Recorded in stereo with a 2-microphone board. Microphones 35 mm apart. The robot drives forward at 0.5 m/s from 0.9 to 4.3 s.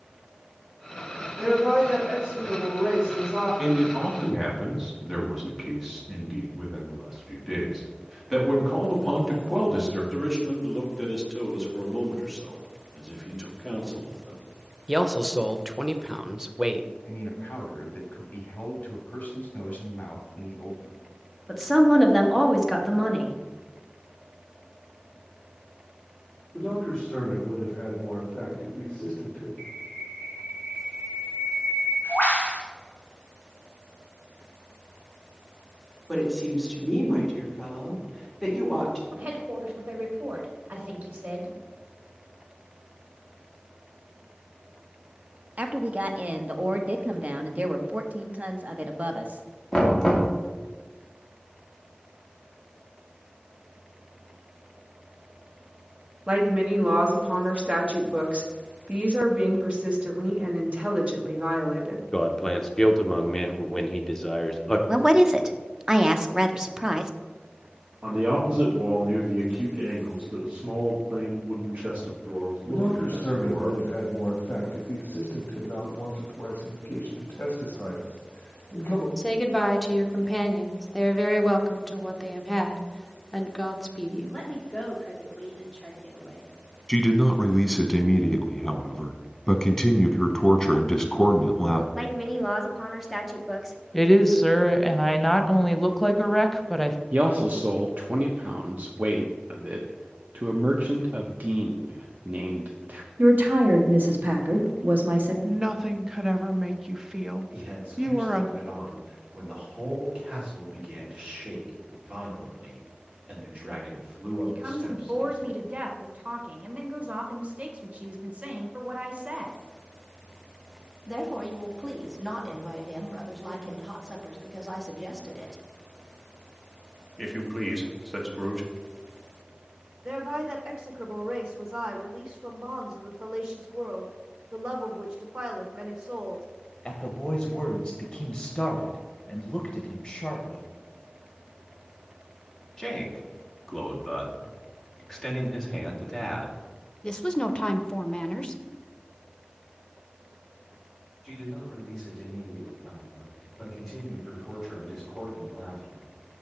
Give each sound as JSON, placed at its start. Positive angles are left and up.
{"t": 1.4, "sound": "a woman speaking", "side_deg": -20, "distance_m": 2.0}
{"t": 3.6, "sound": "a man speaking", "side_deg": -5, "distance_m": 1.2}
{"t": 10.1, "sound": "a man speaking", "side_deg": -5, "distance_m": 2.0}
{"t": 14.9, "sound": "a man speaking", "side_deg": -15, "distance_m": 0.5}
{"t": 17.1, "sound": "a man speaking", "side_deg": 60, "distance_m": 2.0}
{"t": 21.5, "sound": "a woman speaking", "side_deg": 0, "distance_m": 1.1}
{"t": 26.5, "sound": "a man speaking", "side_deg": 5, "distance_m": 2.5}
{"t": 29.6, "sound": "a bird", "side_deg": 40, "distance_m": 1.9}
{"t": 36.1, "sound": "a woman speaking", "side_deg": -5, "distance_m": 2.5}
{"t": 39.1, "sound": "a woman speaking", "side_deg": -80, "distance_m": 1.6}
{"t": 45.6, "sound": "a woman speaking", "side_deg": -45, "distance_m": 0.8}
{"t": 49.7, "sound": "knocking", "side_deg": 15, "distance_m": 1.6}
{"t": 56.3, "sound": "a woman speaking", "side_deg": -35, "distance_m": 1.2}
{"t": 62.1, "sound": "a man speaking", "side_deg": 15, "distance_m": 0.7}
{"t": 64.9, "sound": "a woman speaking", "side_deg": -15, "distance_m": 0.6}
{"t": 68.0, "sound": "a man speaking", "side_deg": -45, "distance_m": 1.8}
{"t": 72.7, "sound": "a man speaking", "side_deg": 65, "distance_m": 1.3}
{"t": 79.2, "sound": "a woman speaking", "side_deg": 15, "distance_m": 0.9}
{"t": 84.3, "sound": "a woman speaking", "side_deg": 20, "distance_m": 2.5}
{"t": 86.9, "sound": "a man speaking", "side_deg": 10, "distance_m": 0.7}
{"t": 92.0, "sound": "a woman speaking", "side_deg": -5, "distance_m": 0.9}
{"t": 93.9, "sound": "a woman speaking", "side_deg": 10, "distance_m": 0.6}
{"t": 97.1, "sound": "a man speaking", "side_deg": -50, "distance_m": 0.6}
{"t": 103.2, "sound": "a woman speaking", "side_deg": -65, "distance_m": 0.9}
{"t": 105.4, "sound": "a woman speaking", "side_deg": -15, "distance_m": 0.7}
{"t": 107.5, "sound": "a man speaking", "side_deg": -35, "distance_m": 2.5}
{"t": 114.5, "sound": "a woman speaking", "side_deg": -40, "distance_m": 1.0}
{"t": 121.1, "sound": "a woman speaking", "side_deg": -10, "distance_m": 1.6}
{"t": 127.2, "sound": "a man speaking", "side_deg": 0, "distance_m": 1.2}
{"t": 130.1, "sound": "a woman speaking", "side_deg": -55, "distance_m": 0.8}
{"t": 136.8, "sound": "a man speaking", "side_deg": 30, "distance_m": 0.9}
{"t": 142.8, "sound": "a man speaking", "side_deg": 5, "distance_m": 1.7}
{"t": 147.0, "sound": "a woman speaking", "side_deg": 30, "distance_m": 0.6}
{"t": 151.2, "sound": "a man speaking", "side_deg": -5, "distance_m": 3.5}